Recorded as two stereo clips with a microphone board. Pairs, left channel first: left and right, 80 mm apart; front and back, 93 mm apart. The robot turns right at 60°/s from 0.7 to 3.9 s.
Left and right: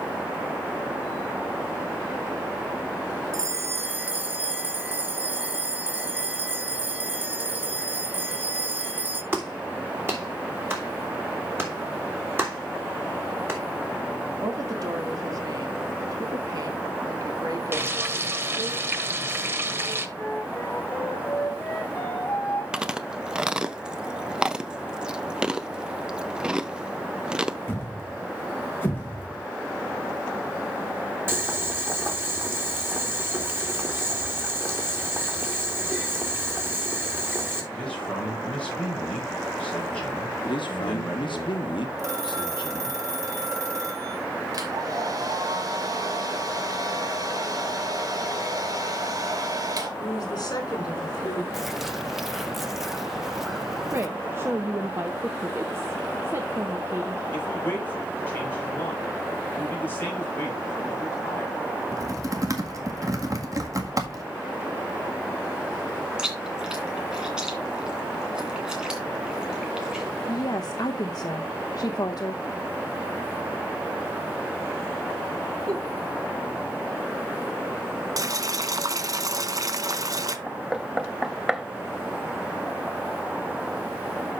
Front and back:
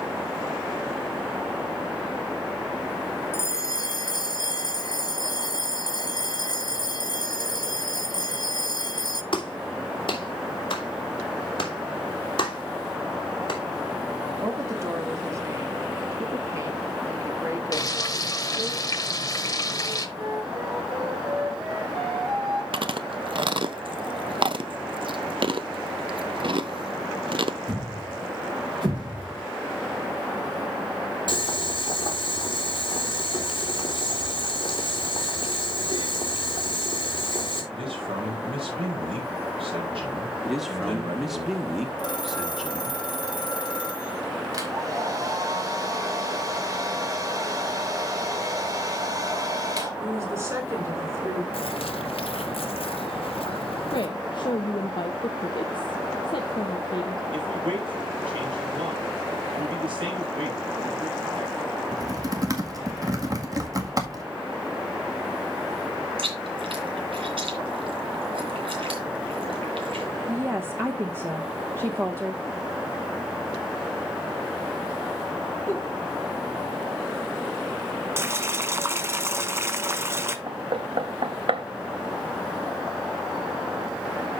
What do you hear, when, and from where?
3.3 s a bell: 60° right, 0.9 m; by 9.2 s 25° right, 0.9 m
9.3 s a clap: 25° right, 3 m
14.4 s a woman speaking: 125° right, 1.8 m
17.7 s frying: 35° right, 1.1 m
20.2 s a flute: 160° left, 3 m
22.7 s chewing: 170° right, 0.6 m
27.7 s a thud: 150° left, 2.5 m
31.3 s boiling: 25° right, 2.5 m
37.7 s a man speaking: 165° left, 5.5 m
40.5 s a man speaking: 95° left, 1.2 m
42.0 s a phone ringing: 40° right, 3.5 m
44.5 s a hair dryer: 130° right, 2.5 m
50.0 s a woman speaking: 125° left, 4 m
51.5 s a bird: 5° right, 0.8 m
53.9 s a woman speaking: 30° right, 0.9 m
57.3 s a man speaking: 155° left, 5.5 m
61.9 s typing on a keyboard: 130° right, 1.7 m
66.2 s chewing: 170° right, 2.5 m
70.3 s a woman speaking: 120° left, 1.1 m
75.7 s a giggle: 60° right, 1.1 m
78.2 s boiling: 120° right, 0.7 m
80.5 s knocking: 170° right, 0.6 m